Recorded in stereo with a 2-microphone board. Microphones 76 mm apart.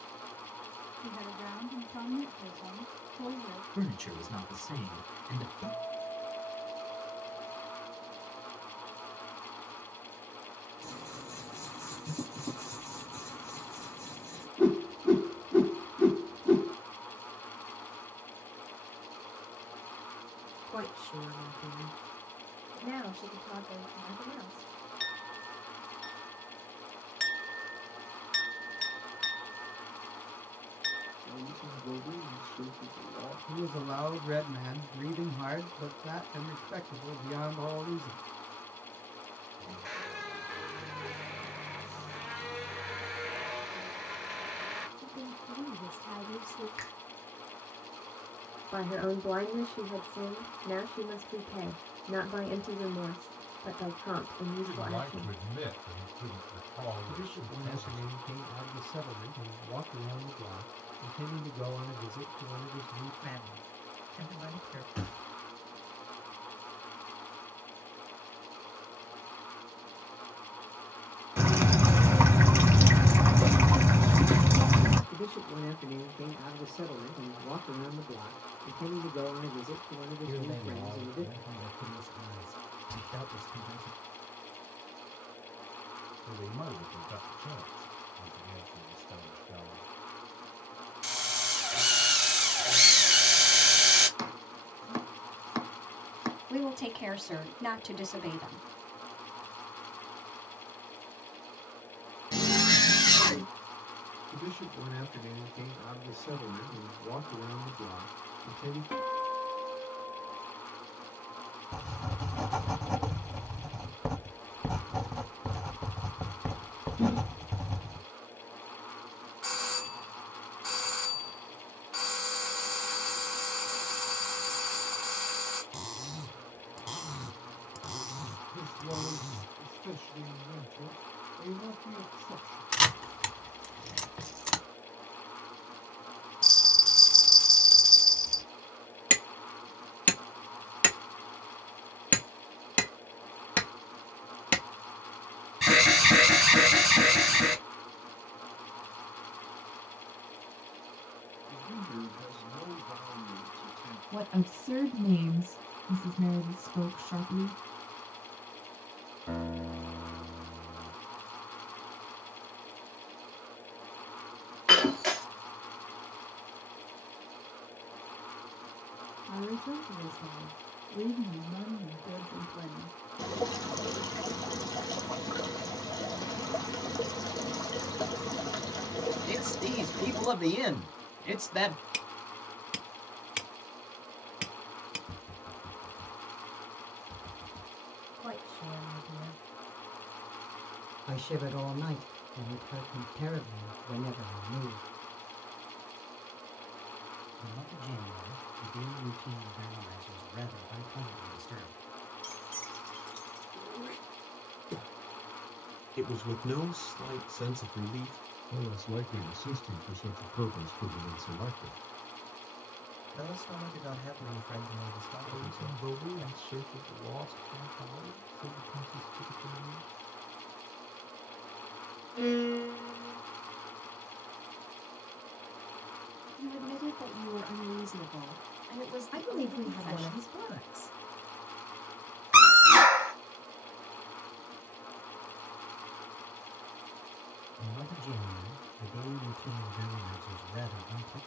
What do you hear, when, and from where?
1.0 s a woman speaking: 30° left (ahead or behind), 1.7 m
3.8 s a man speaking: 10° left (ahead or behind), 1.4 m
5.6 s a guitar: 45° left (ahead or behind), 1.9 m
10.8 s scissors: 40° left (ahead or behind), 1.3 m
14.6 s a whoosh: 20° left (ahead or behind), 1.8 m
20.7 s a woman speaking: 5° left (ahead or behind), 2 m
22.7 s a woman speaking: 25° left (ahead or behind), 1.6 m
25.0 s a clink: 5° left (ahead or behind), 1.1 m
31.2 s a man speaking: 30° left (ahead or behind), 1.6 m
33.5 s a man speaking: 15° right (ahead or behind), 1.1 m
39.6 s a squeak: 5° right (ahead or behind), 1.3 m
45.0 s a woman speaking: 20° right (ahead or behind), 1.7 m
46.8 s a finger snap: 35° left (ahead or behind), 1.1 m
48.7 s a woman speaking: 25° left (ahead or behind), 1.8 m
54.6 s a man speaking: 15° left (ahead or behind), 2.5 m
57.1 s a man speaking: 15° right (ahead or behind), 1.3 m
63.2 s a man speaking: 10° left (ahead or behind), 1.8 m
65.0 s a thud: 10° left (ahead or behind), 0.9 m
71.4 s dripping: 30° right (ahead or behind), 0.7 m
75.1 s a man speaking: 25° left (ahead or behind), 1.7 m
80.3 s a man speaking: 10° right (ahead or behind), 1.9 m
82.9 s whispering: 15° left (ahead or behind), 2.5 m
86.3 s a man speaking: 25° right (ahead or behind), 1.1 m
91.0 s a drill: 5° right (ahead or behind), 1.4 m
94.2 s chopping: 45° right (ahead or behind), 0.7 m
96.5 s a woman speaking: 5° right (ahead or behind), 1.0 m
102.3 s a zipper: 65° left (ahead or behind), 0.6 m
104.3 s a man speaking: 35° left (ahead or behind), 1.9 m
108.9 s a guitar: 20° right (ahead or behind), 0.6 m
111.7 s writing: centre (ahead or behind), 0.9 m
117.0 s a whoosh: 25° left (ahead or behind), 1.9 m
119.4 s a doorbell: 5° left (ahead or behind), 1.6 m
125.7 s cutlery clinking: 5° right (ahead or behind), 0.7 m
128.5 s a man speaking: 30° left (ahead or behind), 1.4 m
132.7 s a camera shutter: 15° left (ahead or behind), 1.0 m
136.4 s a bell: 10° left (ahead or behind), 0.5 m
139.1 s hammering: 20° left (ahead or behind), 1.2 m
145.6 s an alarm: centre (ahead or behind), 3 m
151.5 s a man speaking: centre (ahead or behind), 1.7 m
154.1 s a woman speaking: 20° right (ahead or behind), 1.6 m
159.3 s a guitar: 30° left (ahead or behind), 2 m
164.7 s breaking glass: 10° left (ahead or behind), 1.6 m
169.3 s a woman speaking: 35° left (ahead or behind), 1.4 m
173.2 s dripping: 60° left (ahead or behind), 0.9 m
179.3 s a man speaking: 10° left (ahead or behind), 1.0 m
181.9 s hammering: 10° right (ahead or behind), 1.0 m
185.1 s tapping: 5° left (ahead or behind), 1.4 m
188.2 s a woman speaking: 20° right (ahead or behind), 1.1 m
191.1 s a man speaking: 5° left (ahead or behind), 1.8 m
197.4 s a man speaking: 10° left (ahead or behind), 1.7 m
202.2 s keys jangling: 20° left (ahead or behind), 1.6 m
203.6 s throat clearing: 25° left (ahead or behind), 1.6 m
206.0 s a man speaking: 5° left (ahead or behind), 2 m
208.5 s a man speaking: 55° left (ahead or behind), 1.5 m
213.1 s a man speaking: 15° left (ahead or behind), 2 m
215.2 s a man speaking: 15° right (ahead or behind), 1.1 m
222.2 s a violin: 40° left (ahead or behind), 1.6 m
226.4 s a woman speaking: 10° left (ahead or behind), 1.2 m
229.1 s a woman speaking: 40° left (ahead or behind), 2.5 m
232.3 s a scream: 25° right (ahead or behind), 2 m
237.6 s a man speaking: 35° left (ahead or behind), 2.5 m